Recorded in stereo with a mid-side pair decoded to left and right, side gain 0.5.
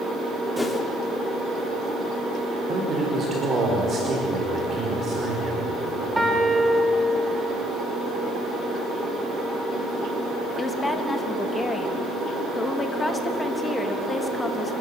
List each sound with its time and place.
0.6 s a whoosh: 15° left, 3 m
2.7 s a man speaking: 45° right, 5 m
6.2 s a piano: 10° right, 4.5 m
10.6 s a woman speaking: 20° left, 3 m